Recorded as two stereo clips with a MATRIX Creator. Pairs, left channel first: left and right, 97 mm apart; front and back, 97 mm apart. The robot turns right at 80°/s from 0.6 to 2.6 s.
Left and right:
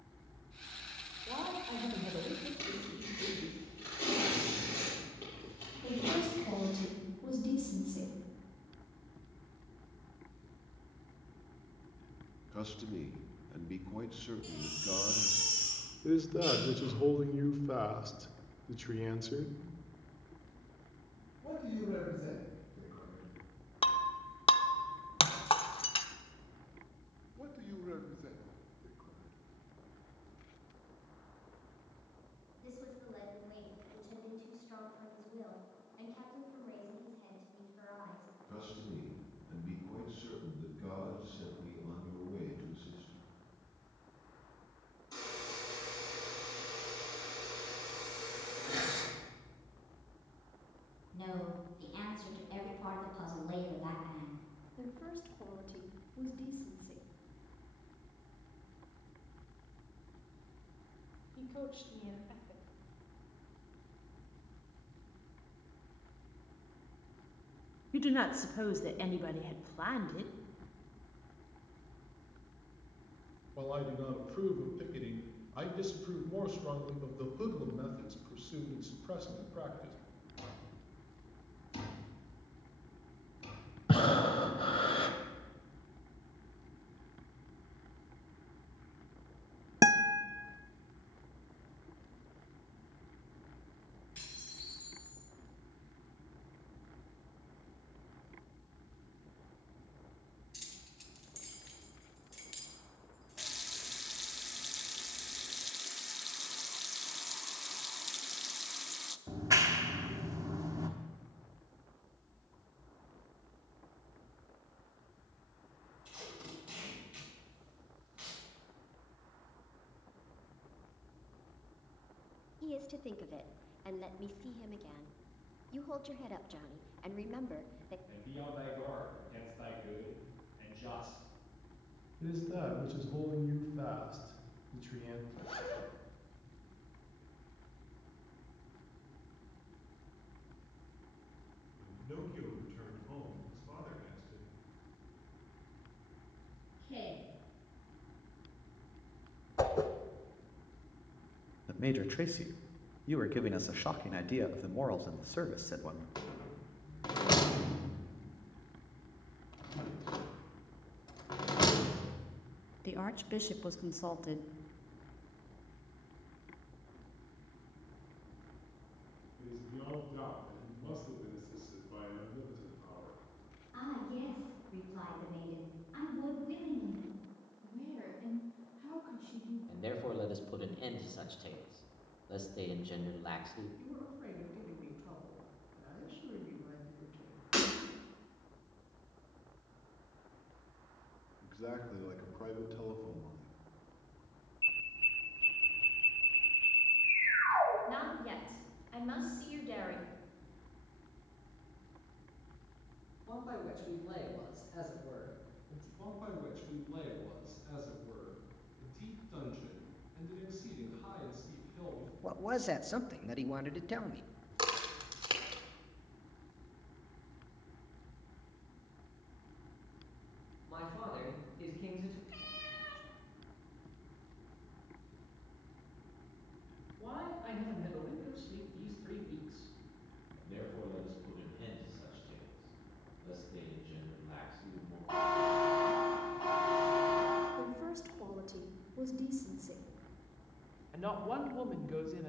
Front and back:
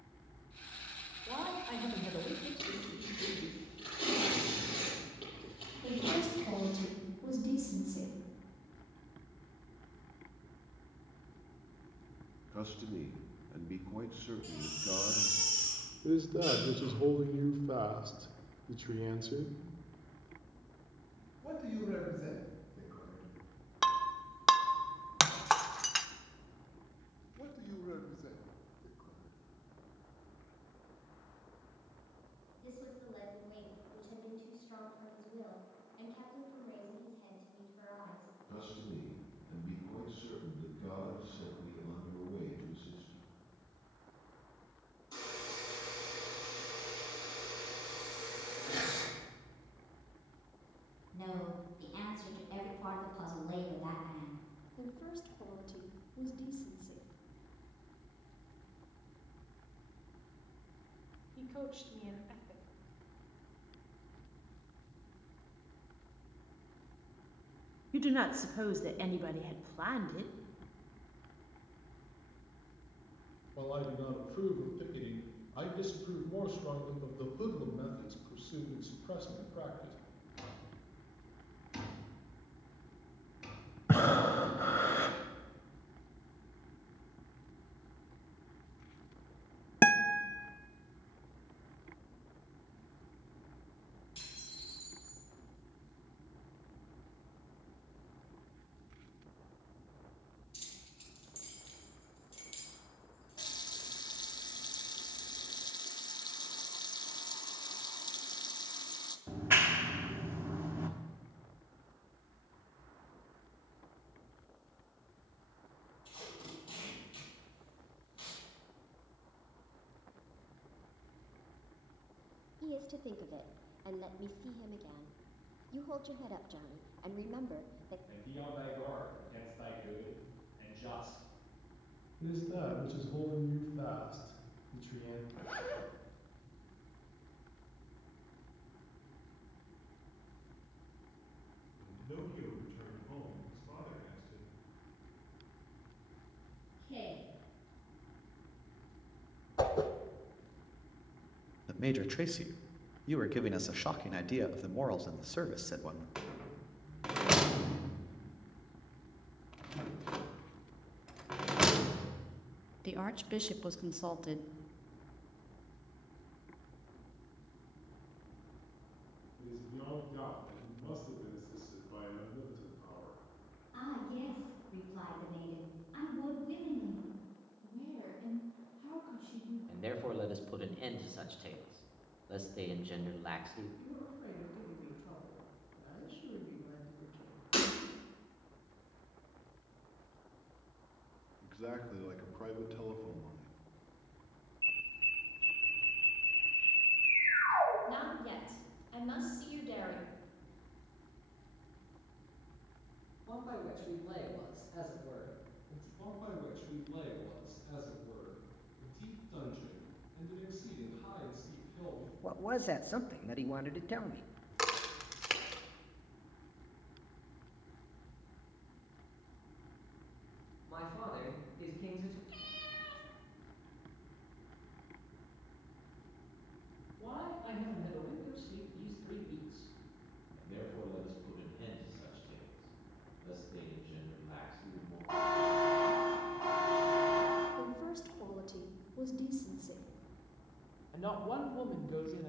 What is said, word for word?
Well, I haven't heard of it. The first quality was decency. Trust to me, and be quite certain that God is. It is that which is holding you fast, the tree answered. What do you represent? They cried. What do you represent? They cried. This was the leaden lady, which had been too strong for his will, and kept him from raising his head to meet her eyes. Trust to me, and be quite certain that God sent me on your way to assist you. No, the answer to every part of the puzzle lay with that man. The first quality was decency. He coached me in ethics. You do not suppose that anybody had planned it? While I do not approve of picketing, I disapprove more strongly of the hoodlum methods pursued in suppressing the practice. He is to think of it, and let me see him again. You hold your head up, Johnny, and remember that... And be on thy guard against thy good and just. It is that which is holding you fast, the tree answered. When Pinocchio returned home, his father asked him, Hey. But Major Tracy, you are giving us a shocking idea of the morals in the service, said one. The Archbishop was consulted. It is beyond doubt that he must have been assisted by an omnipotent power. Ah, yes, replied the maiden. I would willingly. Where and how could she do that? And therefore let us put an end to such tales, lest they engender laxity. You are afraid of giving me trouble, but I assure you I am prepared. Exactly like a private telephone line. Not yet. I must see your diary. One by which we lay was, as it were, a deep, one by which we lay was, as it were, a deep dungeon, and an exceeding high and steep hill with... What was that something that he wanted to tell me? My father is king's attorney. Why, I haven't had a wink of sleep these three weeks. And therefore let us put an end to such tales, lest they engender laxity of moral. The first quality was decency. And not one woman goes in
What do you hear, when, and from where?
1.3 s a man speaking: 125° right, 1.9 m; by 3.6 s 20° right, 1.9 m
2.6 s tearing paper: 25° left, 7.5 m
5.8 s a woman speaking: 55° left, 5 m
12.5 s a man speaking: 170° left, 1.2 m
14.4 s a baby crying: 70° left, 4 m
16.0 s a man speaking: 175° left, 1.0 m
21.4 s a man speaking: 90° left, 4.5 m
23.8 s breaking glass: 95° left, 0.7 m
27.4 s a man speaking: 20° right, 1.6 m
32.6 s a woman speaking: 35° left, 5.5 m
38.5 s a man speaking: 5° left, 6.5 m
45.1 s a buzzer: 45° left, 8.5 m
51.1 s a woman speaking: 50° left, 7 m
54.8 s a woman speaking: 20° left, 1.7 m
61.4 s a woman speaking: 100° left, 2.5 m
67.9 s a woman speaking: 135° left, 1.0 m
73.6 s a man speaking: 10° right, 2 m
80.4 s an alarm clock: 95° left, 4.5 m
83.9 s breathing: 65° left, 1.2 m
89.8 s a guitar: 55° right, 0.6 m
94.2 s dishes clattering: 15° left, 6 m
100.5 s keys jangling: straight ahead, 3 m
103.4 s a running tap: straight ahead, 0.6 m
109.3 s a clap: 125° right, 1.2 m
116.0 s tape being pulled: 15° right, 4 m
122.6 s a woman speaking: 170° left, 0.8 m
128.1 s a man speaking: 45° left, 5 m
132.2 s a man speaking: 10° right, 3.5 m
135.3 s a zipper: 75° left, 1.2 m
141.8 s a man speaking: straight ahead, 8 m
146.8 s a woman speaking: 25° left, 7 m
149.6 s a whoosh: 40° left, 0.9 m
151.7 s a man speaking: 80° left, 0.7 m
156.2 s a rattle: 100° left, 0.9 m
162.8 s a woman speaking: 110° left, 0.6 m
169.4 s a man speaking: 50° left, 6.5 m
173.7 s a woman speaking: 30° left, 8 m
177.6 s a woman speaking: 5° left, 7 m
179.7 s a man speaking: 105° left, 1.6 m
183.8 s a woman speaking: 10° right, 5 m
187.5 s breaking glass: 10° right, 6 m
191.4 s a man speaking: 100° left, 1.6 m
194.6 s an alarm: 45° left, 7 m
197.9 s a woman speaking: 15° left, 3.5 m
203.3 s a man speaking: 45° left, 7.5 m
206.0 s a man speaking: 5° left, 5 m
212.2 s a man speaking: 5° left, 0.6 m
214.5 s a crack: 95° right, 1.8 m
220.7 s a man speaking: 55° left, 7 m
222.3 s a cat meowing: 30° left, 1.7 m
227.0 s a man speaking: straight ahead, 8 m
230.3 s a man speaking: 60° left, 6 m
235.1 s a buzzer: 55° left, 5.5 m
237.6 s a woman speaking: 35° right, 1.8 m
240.9 s a woman speaking: 10° right, 1.7 m